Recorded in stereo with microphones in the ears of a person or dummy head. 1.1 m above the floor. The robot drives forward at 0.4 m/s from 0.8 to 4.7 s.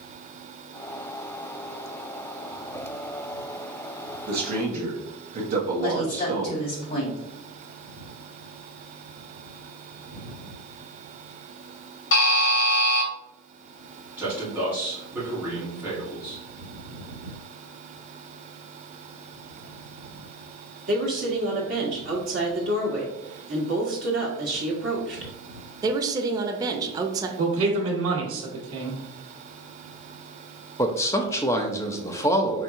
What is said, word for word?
The stranger picked up a large stone. But he stuck to his point. Tested thus, the Korean fails. They were sitting on a bench outside the doorway, and both stood up as she approached. They were sitting on a bench outside. We'll pay them in money, said the king. But such lines as the following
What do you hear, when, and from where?
4.3 s a man speaking: 50° right (ahead or behind), 0.9 m; by 6.7 s 40° right (ahead or behind), 1.1 m
5.8 s a woman speaking: 30° left (ahead or behind), 2 m
12.1 s a buzzer: 65° left (ahead or behind), 1.8 m
14.2 s a man speaking: 10° right (ahead or behind), 1.9 m
20.9 s a woman speaking: 60° right (ahead or behind), 1.6 m
25.8 s a woman speaking: 20° right (ahead or behind), 0.5 m
27.4 s a man speaking: 75° right (ahead or behind), 1.3 m
30.8 s a man speaking: 15° left (ahead or behind), 0.6 m